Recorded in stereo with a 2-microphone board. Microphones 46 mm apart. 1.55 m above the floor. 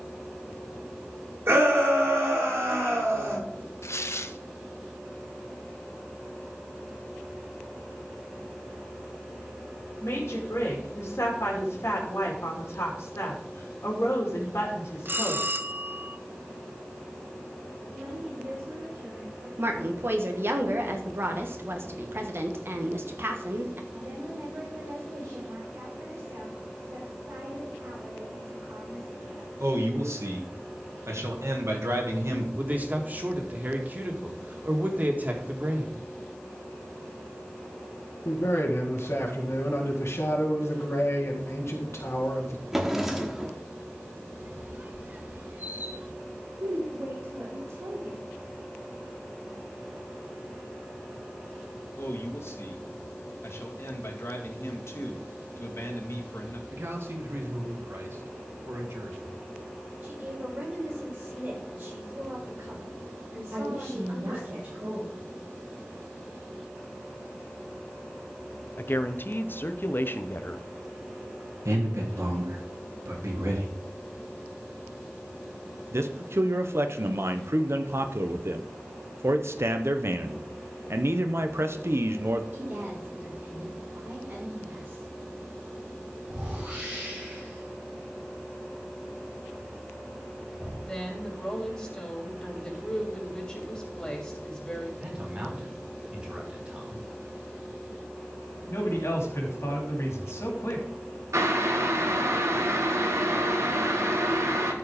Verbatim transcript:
Major Briggs, who sat by his fat wife on the top step, arose and buttoned his coat. Martin Poyser the Younger, as the broadest, was to be president, and Mister Casson. Oh, you will see. I shall end by driving him. Would they stop short at the hairy cuticle, or would they attack the brain? We buried him this afternoon under the shadow of the gray and ancient tower of the... Oh, you will see. I shall end by driving him, too, to abandon me for another. The cow seems reasonably priced for a jury. She gave a reminiscent sniff as she pulled out the cup, and I wish she did not catch cold. A guaranteed circulation getter. And a bit longer, but be ready. This peculiar reflection of mine proved unpopular with them, for it stabbed their vanity, and neither my prestige nor... Then the rolling stone and the groove in which it was placed is very... That's a mountain, interrupted Tom. Nobody else could have thought of the reason so clear.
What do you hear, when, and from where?
1.5 s a shout: 55° right (ahead or behind), 5.5 m
3.8 s tearing paper: 70° left (ahead or behind), 0.7 m
10.0 s a woman speaking: 75° left (ahead or behind), 2.5 m
15.1 s a bell: 50° right (ahead or behind), 0.7 m
17.9 s a woman speaking: 60° right (ahead or behind), 3 m
19.6 s a woman speaking: 55° right (ahead or behind), 1.4 m
23.9 s a woman speaking: 65° right (ahead or behind), 5.5 m
29.6 s a man speaking: 80° right, 1.9 m
32.6 s a man speaking: 35° right (ahead or behind), 1.9 m
38.2 s a man speaking: 70° left (ahead or behind), 1.8 m
42.7 s a drawer: 5° right (ahead or behind), 1.1 m
44.3 s a squeak: 35° right (ahead or behind), 0.9 m
46.6 s a woman speaking: 85° right, 3 m
52.0 s a man speaking: 60° left (ahead or behind), 1.8 m
56.7 s a man speaking: 60° right (ahead or behind), 2 m
60.0 s a woman speaking: 45° right (ahead or behind), 6 m
63.5 s a woman speaking: 50° right (ahead or behind), 6 m
68.8 s a woman speaking: 50° left (ahead or behind), 0.7 m
71.7 s a man speaking: 85° right, 1.8 m
75.9 s a man speaking: 65° right (ahead or behind), 0.8 m
82.5 s a woman speaking: 40° right (ahead or behind), 4.5 m
86.3 s a whoosh: 30° right (ahead or behind), 5 m
90.8 s a woman speaking: 20° left (ahead or behind), 3.5 m
95.0 s a man speaking: 25° right (ahead or behind), 5 m
98.7 s a man speaking: 70° left (ahead or behind), 2.5 m
101.3 s boiling: 80° right, 1.4 m